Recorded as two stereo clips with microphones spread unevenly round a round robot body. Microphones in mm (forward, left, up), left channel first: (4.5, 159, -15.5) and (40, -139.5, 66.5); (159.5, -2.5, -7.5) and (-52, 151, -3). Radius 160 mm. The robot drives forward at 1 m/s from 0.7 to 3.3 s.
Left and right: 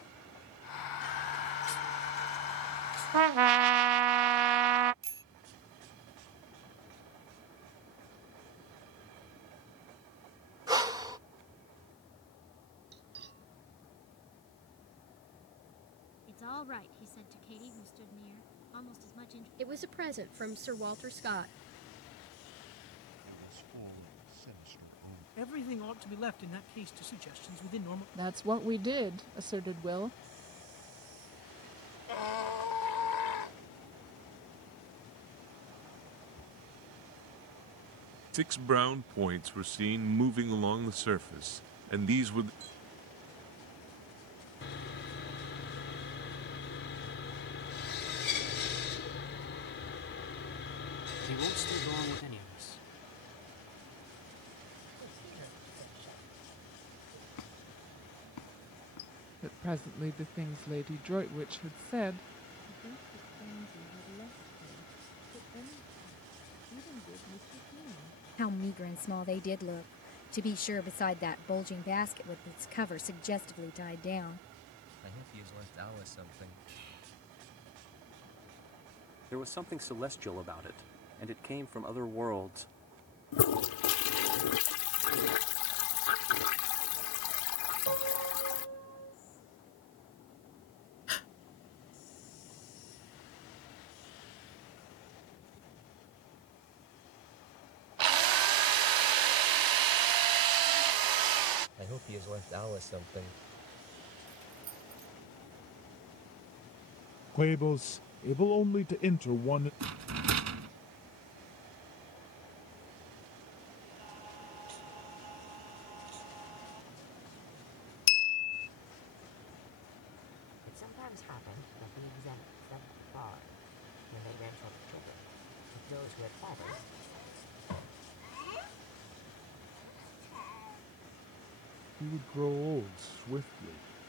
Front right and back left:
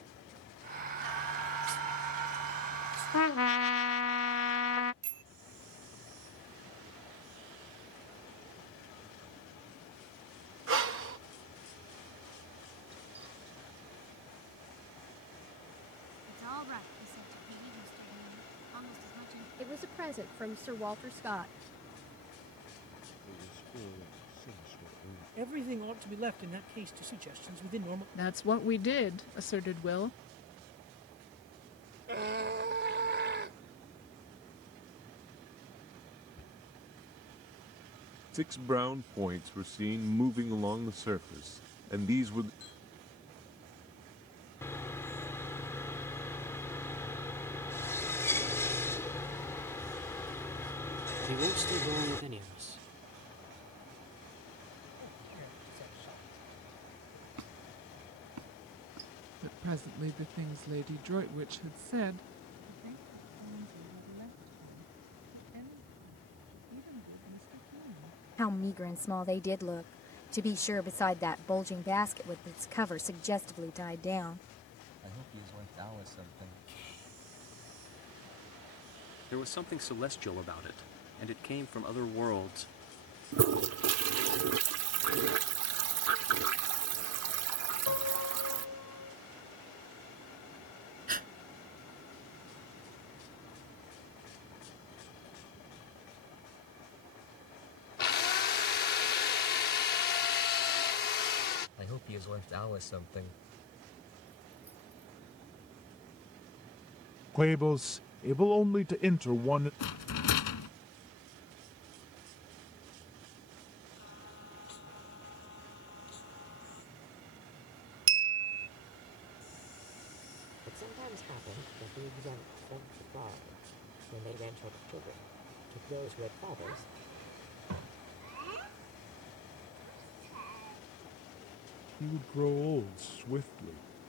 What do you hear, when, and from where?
1.0 s singing: 155° left; by 3.6 s 165° left
3.1 s a trumpet: 75° right; by 4.9 s 90° right
5.0 s a bicycle bell: 155° right
10.7 s breathing: 170° right
12.9 s cutlery clinking: 140° right
16.3 s a woman speaking: 170° left
19.6 s a woman speaking: 140° right
23.2 s a man speaking: 105° right
25.4 s a man speaking: 85° left
28.1 s a woman speaking: straight ahead
32.1 s a scream: 95° left
36.4 s a cupboard door: 15° left
38.3 s a man speaking: 135° right
42.6 s a clink: 95° right
44.6 s sawing: 45° left
51.2 s a man speaking: 80° left
55.0 s a man speaking: 55° right
57.4 s a squeak: 130° left
59.4 s a woman speaking: straight behind
62.6 s a woman speaking: 175° left
68.4 s a woman speaking: 45° left
75.0 s a man speaking: 140° right
76.7 s whispering: 40° right
79.3 s a man speaking: straight ahead
83.3 s a toilet flushing: 125° left
87.9 s a piano: 70° right
91.1 s breathing: 85° left
98.0 s a drill: 100° right
101.8 s a man speaking: 10° right
104.3 s keys jangling: 130° right
107.3 s a man speaking: 55° left
109.8 s a rattle: 50° right
114.0 s singing: 95° right
118.1 s a clink: 100° left
120.7 s a woman speaking: 80° left
126.6 s a child speaking: 120° left
132.0 s a man speaking: 5° left